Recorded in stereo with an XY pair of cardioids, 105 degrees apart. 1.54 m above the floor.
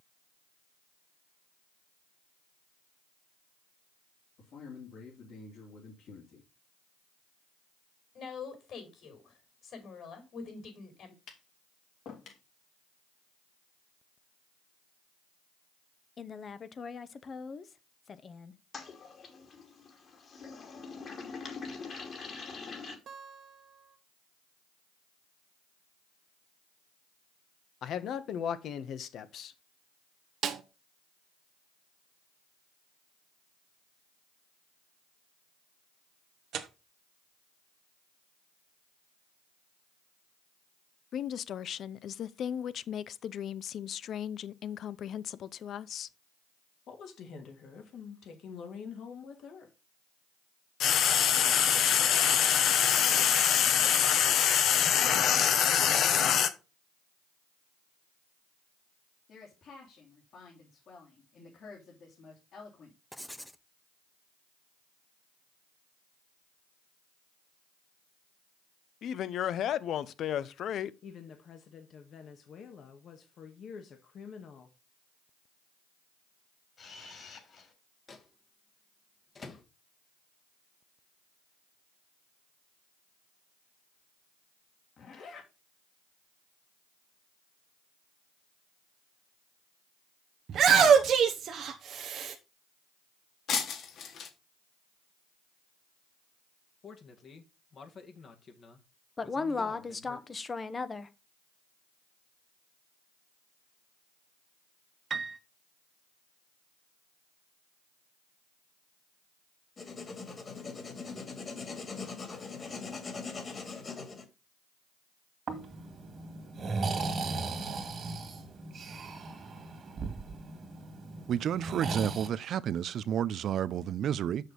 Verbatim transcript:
A fireman braved the danger with impunity. No, thank you, said Marilla with indignant em- In the laboratory, I suppose, said Anne. I have not been walking in his steps. Dream distortion is the thing which makes the dream seem strange and incomprehensible to us. What was to hinder her from taking Lorraine home with her? There is passion refined and swelling in the curves of this most eloquent... Even your head won't stay straight. Even the president of Venezuela was for years a criminal. Oh, Jesus! Fortunately, Marfa Ignatyevna... But one law does not destroy another. We judge, for example, that happiness is more desirable than misery,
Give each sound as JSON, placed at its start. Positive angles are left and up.
{"t": 4.4, "sound": "a man speaking", "azimuth_deg": 65, "distance_m": 3.0}
{"t": 8.2, "sound": "a woman speaking", "azimuth_deg": 60, "distance_m": 4.5}
{"t": 11.3, "sound": "tapping", "azimuth_deg": 70, "distance_m": 3.0}
{"t": 16.2, "sound": "a woman speaking", "azimuth_deg": 40, "distance_m": 0.9}
{"t": 18.7, "sound": "a toilet flushing", "azimuth_deg": 45, "distance_m": 2.5}
{"t": 23.1, "sound": "a guitar", "azimuth_deg": -60, "distance_m": 1.6}
{"t": 27.8, "sound": "a man speaking", "azimuth_deg": 65, "distance_m": 1.2}
{"t": 30.4, "sound": "a snare drum", "azimuth_deg": -65, "distance_m": 1.0}
{"t": 36.5, "sound": "tearing paper", "azimuth_deg": -65, "distance_m": 1.1}
{"t": 41.1, "sound": "a woman speaking", "azimuth_deg": 60, "distance_m": 0.6}
{"t": 46.9, "sound": "a woman speaking", "azimuth_deg": 70, "distance_m": 2.5}
{"t": 50.8, "sound": "frying", "azimuth_deg": 65, "distance_m": 1.1}
{"t": 59.3, "sound": "a woman speaking", "azimuth_deg": 55, "distance_m": 3.0}
{"t": 63.1, "sound": "writing", "azimuth_deg": 0, "distance_m": 0.7}
{"t": 69.0, "sound": "a man speaking", "azimuth_deg": 65, "distance_m": 0.7}
{"t": 71.0, "sound": "a woman speaking", "azimuth_deg": 55, "distance_m": 1.4}
{"t": 76.8, "sound": "a camera shutter", "azimuth_deg": 50, "distance_m": 3.0}
{"t": 78.1, "sound": "a microwave", "azimuth_deg": 35, "distance_m": 1.4}
{"t": 85.0, "sound": "a zipper", "azimuth_deg": 55, "distance_m": 2.5}
{"t": 90.5, "sound": "a shout", "azimuth_deg": -60, "distance_m": 1.0}
{"t": 93.5, "sound": "breaking glass", "azimuth_deg": 65, "distance_m": 1.9}
{"t": 96.8, "sound": "a man speaking", "azimuth_deg": 50, "distance_m": 1.6}
{"t": 99.2, "sound": "a woman speaking", "azimuth_deg": 25, "distance_m": 1.0}
{"t": 105.1, "sound": "a piano", "azimuth_deg": -45, "distance_m": 0.7}
{"t": 109.8, "sound": "writing", "azimuth_deg": 35, "distance_m": 2.5}
{"t": 115.5, "sound": "snoring", "azimuth_deg": -45, "distance_m": 2.0}
{"t": 121.3, "sound": "a man speaking", "azimuth_deg": -60, "distance_m": 0.5}